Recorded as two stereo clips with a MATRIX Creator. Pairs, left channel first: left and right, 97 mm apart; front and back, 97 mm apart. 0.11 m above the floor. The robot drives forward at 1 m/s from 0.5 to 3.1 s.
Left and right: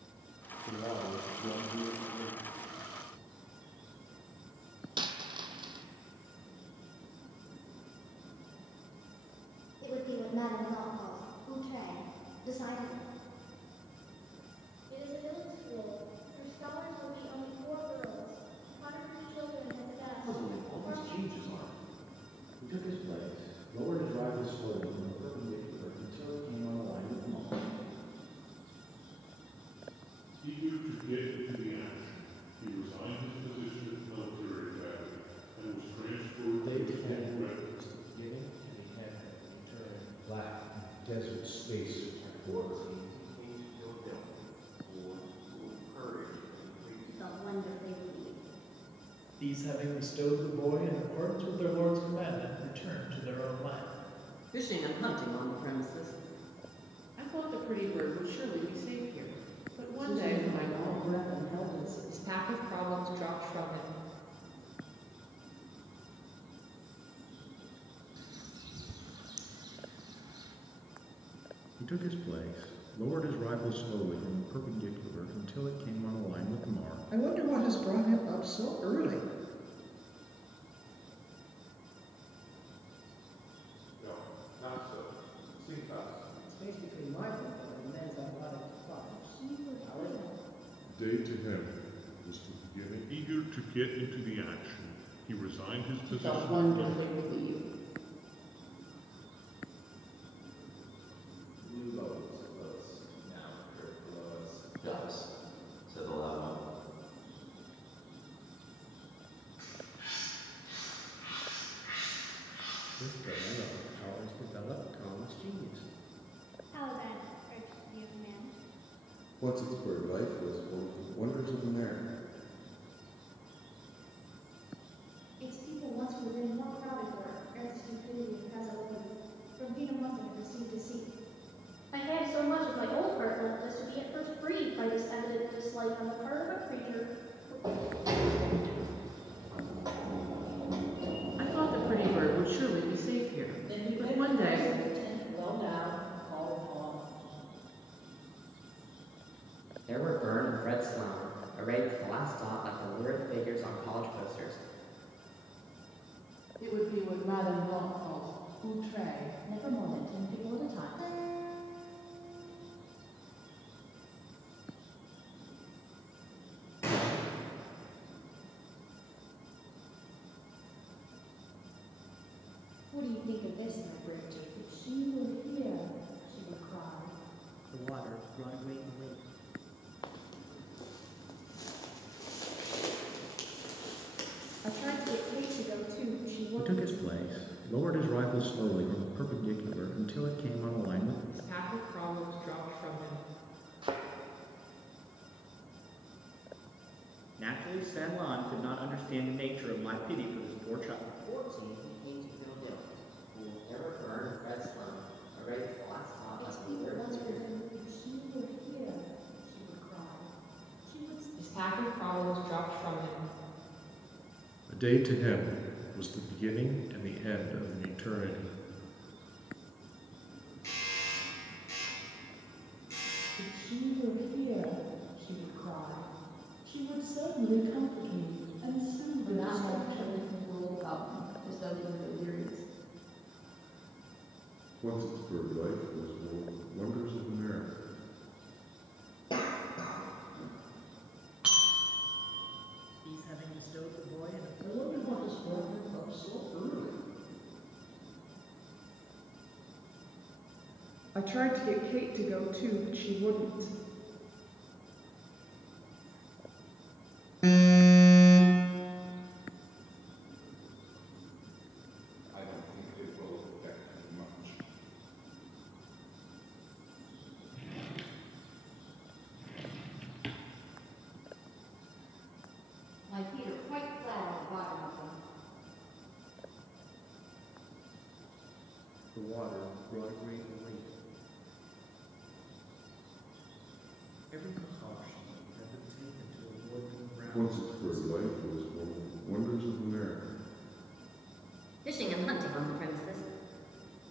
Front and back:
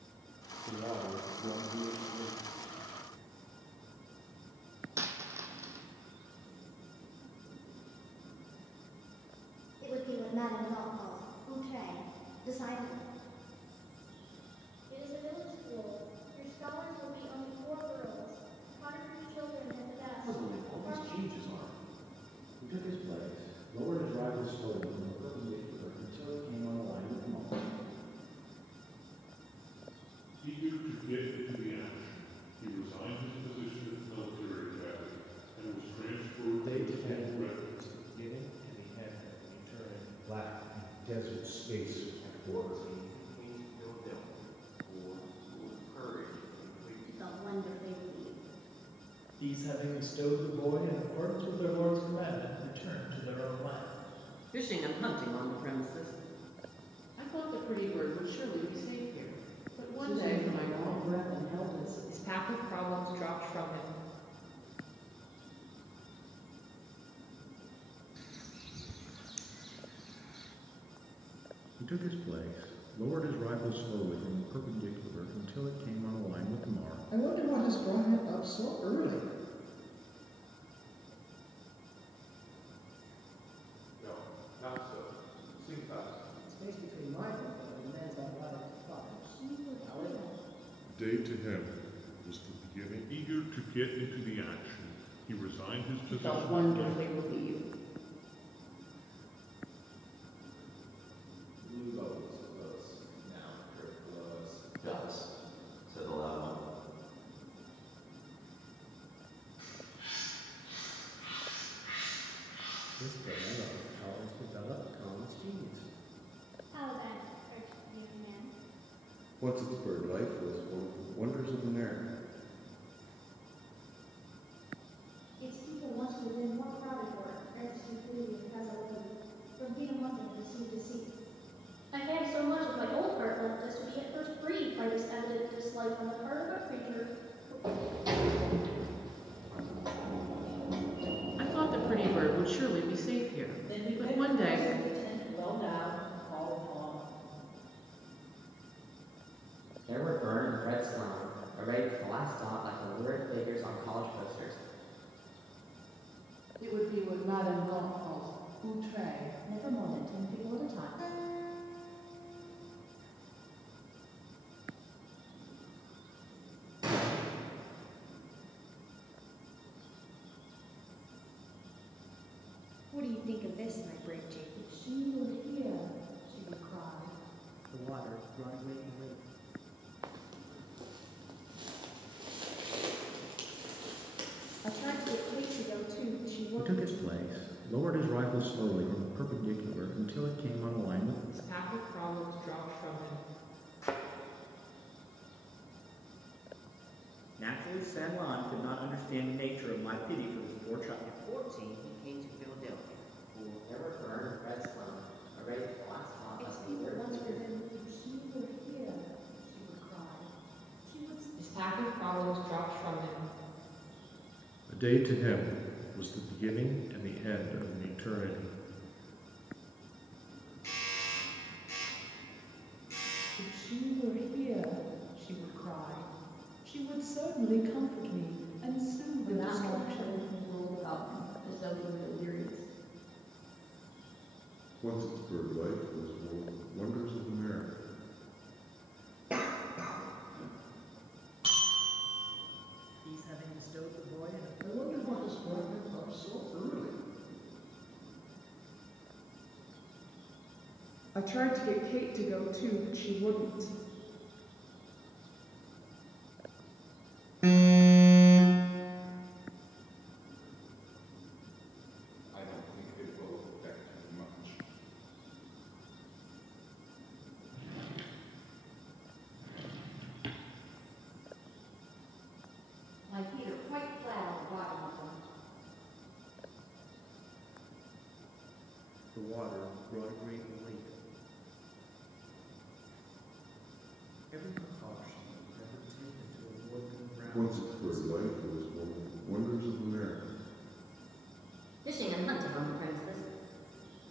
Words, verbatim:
Claro, efectivamente. It would be Madame Leopold, outre, decidedly. It is a village school. Your scholars will be only four girls, one hundred children at the best. Puzzling, all these From changes are. He took his place, lowered his rifle slowly, and looked up and waited for her until it came on the line with Monk. Eager to get into the action, he resigned his position at the military academy and was transferred to the full regiment. Was the beginning, and he had that winter and black and desert space at quarters. He came to Philadelphia for school of courage and he felt wonderfully relieved. These having bestowed the boy in accordance with their lord's command, returned to their own land. Fishing and hunting on the premises. I thought the pretty bird would surely be safe here. But one day when I got breath and helpless, his pack of problems dropped from him. He took his place, lowered his rifle slowly and perpendicular until it came on a line with Mark. I wonder what has brought him up so early. No, not so. Sing fast. Space between my window and man's athletic fathers. Day to him was the beginning. Eager to get into the action, he resigned his position. He felt wonderfully relieved. Blue bubbles close. Now the drip glows. Ducks, said the loud one. This dilemma of how has developed Colin's genius. How then? Urged the young man. Once its bird life was one of the wonders of America. Its people once would have been more crowded for earth's stupidity and casualty. From Piedemonte to sea to sea. I had so much of my old heart left as to be at first grieved by this evident dislike on the part of a creature. I thought the pretty bird would surely be safe here. Then but one day, well now, call upon. There were Vern and Fred Sloan, arrayed for the last stop like the lurid figures on college posters. It would be what Madame Leopold, outre. Never more than ten people at a time. What do you think of this, my brave Jake? If she were here, she would cry. The water brought away the lake. I tried to get Kate to go too, but she wouldn't. He took his place, lowered his rifle slowly and perpendicular until it came on a line with his pack of problems dropped from him. Naturally, San Juan could not understand the nature of my pity for this poor child. At fourteen, he came to Philadelphia. There were Vern and Fred Sloan, arrayed for the last stop as the word figure. If she were here, she would cry. She would. His pack of problems dropped from him. A day to him was the beginning and the end of an eternity. If she were here, she would cry. She would certainly comfort me and soothe the that much of the world about me, as though he were delirious. Once its bird life was one of the wonders of America. These having bestowed the boy in a... I wonder what has brought him up so early. I tried to get Kate to go too, but she wouldn't. I don't think it will affect him much. My feet are quite flat on the bottom of them. The water brought a great relief. Every precaution had been taken to avoid being drowned. Once its bird life was one of the wonders of America. Fishing and hunting on the premises.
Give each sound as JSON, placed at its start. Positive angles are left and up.
{"t": 0.7, "sound": "a man speaking", "azimuth_deg": 130, "distance_m": 1.7}
{"t": 5.0, "sound": "a dropped coin", "azimuth_deg": -120, "distance_m": 0.6}
{"t": 9.8, "sound": "a woman speaking", "azimuth_deg": 55, "distance_m": 2.0}
{"t": 14.9, "sound": "a woman speaking", "azimuth_deg": -120, "distance_m": 3.5}
{"t": 20.0, "sound": "a man speaking", "azimuth_deg": 155, "distance_m": 4.0}
{"t": 22.6, "sound": "a man speaking", "azimuth_deg": -140, "distance_m": 4.0}
{"t": 27.5, "sound": "a snare drum", "azimuth_deg": 15, "distance_m": 2.0}
{"t": 30.4, "sound": "a man speaking", "azimuth_deg": -40, "distance_m": 3.0}
{"t": 36.5, "sound": "a man speaking", "azimuth_deg": 50, "distance_m": 2.5}
{"t": 40.3, "sound": "a man speaking", "azimuth_deg": 115, "distance_m": 3.5}
{"t": 42.2, "sound": "a man speaking", "azimuth_deg": -40, "distance_m": 3.5}
{"t": 47.0, "sound": "a woman speaking", "azimuth_deg": 135, "distance_m": 1.2}
{"t": 49.4, "sound": "a man speaking", "azimuth_deg": 10, "distance_m": 2.5}
{"t": 54.5, "sound": "a woman speaking", "azimuth_deg": 65, "distance_m": 1.5}
{"t": 57.2, "sound": "a woman speaking", "azimuth_deg": -30, "distance_m": 2.0}
{"t": 60.0, "sound": "a woman speaking", "azimuth_deg": 135, "distance_m": 3.5}
{"t": 62.1, "sound": "a woman speaking", "azimuth_deg": -55, "distance_m": 1.8}
{"t": 68.2, "sound": "a bird", "azimuth_deg": -85, "distance_m": 0.7}
{"t": 71.8, "sound": "a man speaking", "azimuth_deg": 150, "distance_m": 1.1}
{"t": 77.1, "sound": "a man speaking", "azimuth_deg": -10, "distance_m": 1.8}
{"t": 84.0, "sound": "a man speaking", "azimuth_deg": 45, "distance_m": 3.0}
{"t": 86.5, "sound": "a man speaking", "azimuth_deg": 145, "distance_m": 2.5}
{"t": 89.1, "sound": "a woman speaking", "azimuth_deg": 45, "distance_m": 1.1}
{"t": 90.9, "sound": "a man speaking", "azimuth_deg": 90, "distance_m": 1.5}
{"t": 93.1, "sound": "a man speaking", "azimuth_deg": -35, "distance_m": 1.1}
{"t": 96.1, "sound": "a woman speaking", "azimuth_deg": -65, "distance_m": 1.9}
{"t": 101.6, "sound": "a man speaking", "azimuth_deg": 155, "distance_m": 4.0}
{"t": 104.8, "sound": "a man speaking", "azimuth_deg": 50, "distance_m": 4.0}
{"t": 109.6, "sound": "a bird", "azimuth_deg": 30, "distance_m": 2.5}
{"t": 113.0, "sound": "a man speaking", "azimuth_deg": 155, "distance_m": 1.5}
{"t": 116.7, "sound": "a woman speaking", "azimuth_deg": 150, "distance_m": 2.0}
{"t": 119.4, "sound": "a man speaking", "azimuth_deg": 110, "distance_m": 2.0}
{"t": 125.4, "sound": "a woman speaking", "azimuth_deg": -10, "distance_m": 2.0}
{"t": 131.9, "sound": "a woman speaking", "azimuth_deg": 145, "distance_m": 3.5}
{"t": 137.6, "sound": "a sliding door", "azimuth_deg": -140, "distance_m": 1.4}
{"t": 141.4, "sound": "a woman speaking", "azimuth_deg": -75, "distance_m": 1.6}
{"t": 143.7, "sound": "a man speaking", "azimuth_deg": -45, "distance_m": 3.5}
{"t": 149.9, "sound": "a man speaking", "azimuth_deg": 170, "distance_m": 2.5}
{"t": 156.6, "sound": "a woman speaking", "azimuth_deg": 160, "distance_m": 4.5}
{"t": 159.5, "sound": "a woman speaking", "azimuth_deg": -155, "distance_m": 4.0}
{"t": 161.0, "sound": "a guitar", "azimuth_deg": 40, "distance_m": 4.5}
{"t": 166.8, "sound": "a gunshot", "azimuth_deg": 150, "distance_m": 2.5}
{"t": 172.9, "sound": "a woman speaking", "azimuth_deg": 85, "distance_m": 1.9}
{"t": 174.6, "sound": "a woman speaking", "azimuth_deg": 140, "distance_m": 4.0}
{"t": 177.7, "sound": "a man speaking", "azimuth_deg": 165, "distance_m": 1.1}
{"t": 180.0, "sound": "footsteps", "azimuth_deg": 125, "distance_m": 0.6}
{"t": 184.6, "sound": "a woman speaking", "azimuth_deg": -35, "distance_m": 2.0}
{"t": 186.6, "sound": "a man speaking", "azimuth_deg": 145, "distance_m": 1.2}
{"t": 191.3, "sound": "a woman speaking", "azimuth_deg": 30, "distance_m": 1.5}
{"t": 193.8, "sound": "a thud", "azimuth_deg": -60, "distance_m": 1.2}
{"t": 197.4, "sound": "a man speaking", "azimuth_deg": -25, "distance_m": 1.3}
{"t": 201.1, "sound": "a man speaking", "azimuth_deg": 85, "distance_m": 1.6}
{"t": 203.7, "sound": "a man speaking", "azimuth_deg": 50, "distance_m": 3.5}
{"t": 206.4, "sound": "a woman speaking", "azimuth_deg": 70, "distance_m": 1.7}
{"t": 207.7, "sound": "a woman speaking", "azimuth_deg": -130, "distance_m": 2.0}
{"t": 211.4, "sound": "a woman speaking", "azimuth_deg": 165, "distance_m": 3.5}
{"t": 214.7, "sound": "a man speaking", "azimuth_deg": 25, "distance_m": 1.1}
{"t": 220.6, "sound": "a doorbell", "azimuth_deg": 45, "distance_m": 3.0}
{"t": 223.4, "sound": "a woman speaking", "azimuth_deg": -90, "distance_m": 2.5}
{"t": 229.2, "sound": "a woman speaking", "azimuth_deg": 5, "distance_m": 3.5}
{"t": 234.8, "sound": "a man speaking", "azimuth_deg": -50, "distance_m": 1.5}
{"t": 239.3, "sound": "a cough", "azimuth_deg": 105, "distance_m": 2.5}
{"t": 241.4, "sound": "a bell", "azimuth_deg": -170, "distance_m": 3.5}
{"t": 243.0, "sound": "a man speaking", "azimuth_deg": 140, "distance_m": 1.4}
{"t": 244.6, "sound": "a man speaking", "azimuth_deg": 95, "distance_m": 2.5}
{"t": 251.2, "sound": "a woman speaking", "azimuth_deg": -35, "distance_m": 1.5}
{"t": 257.4, "sound": "an alarm", "azimuth_deg": 130, "distance_m": 1.1}
{"t": 262.3, "sound": "a man speaking", "azimuth_deg": -35, "distance_m": 2.5}
{"t": 267.5, "sound": "a drawer", "azimuth_deg": 175, "distance_m": 1.1}
{"t": 273.1, "sound": "a woman speaking", "azimuth_deg": 180, "distance_m": 3.0}
{"t": 279.1, "sound": "a man speaking", "azimuth_deg": 100, "distance_m": 1.1}
{"t": 284.3, "sound": "a man speaking", "azimuth_deg": -140, "distance_m": 1.9}
{"t": 287.3, "sound": "a man speaking", "azimuth_deg": 175, "distance_m": 1.5}
{"t": 291.9, "sound": "a woman speaking", "azimuth_deg": -170, "distance_m": 2.0}